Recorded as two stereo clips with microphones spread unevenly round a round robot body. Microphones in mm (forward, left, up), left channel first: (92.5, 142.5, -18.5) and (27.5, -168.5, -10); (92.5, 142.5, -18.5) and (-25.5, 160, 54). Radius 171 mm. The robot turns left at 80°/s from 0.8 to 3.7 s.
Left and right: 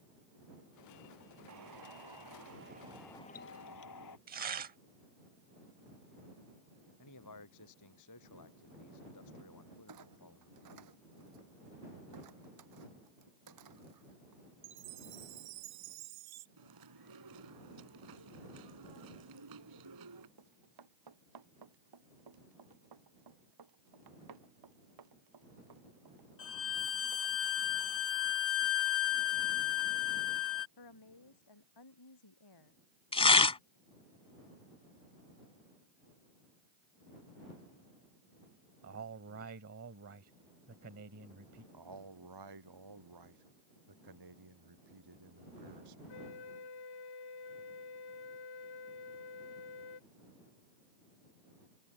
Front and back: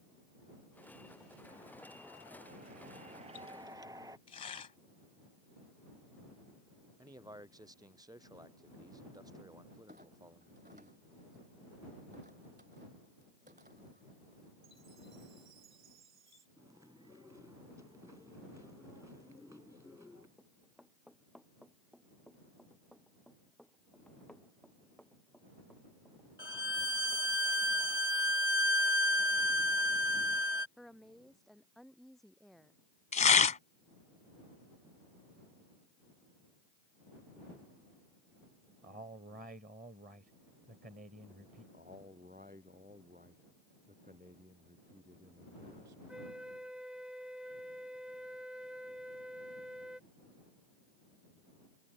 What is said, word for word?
Any of our existing social activities, industrial and political, fall under D. Her amazed and uneasy air. All right, all right, the Canadian repeated. All right, all right, the Canadian repeated in embarrassment.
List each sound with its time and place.
1.5 s a doorbell: 65° right; by 4.2 s 115° left
4.3 s tearing paper: 40° right
7.0 s a man speaking: 115° left
9.9 s a clunk: 140° right
14.6 s a chime: 110° right
16.6 s chewing: 100° right
20.4 s running footsteps: 105° right; by 27.3 s 95° right
26.4 s a violin: 100° left
30.8 s a woman speaking: 80° left
33.1 s tearing paper: 5° left
38.8 s a man speaking: 140° right
41.7 s a man speaking: 130° right
46.1 s a flute: 90° left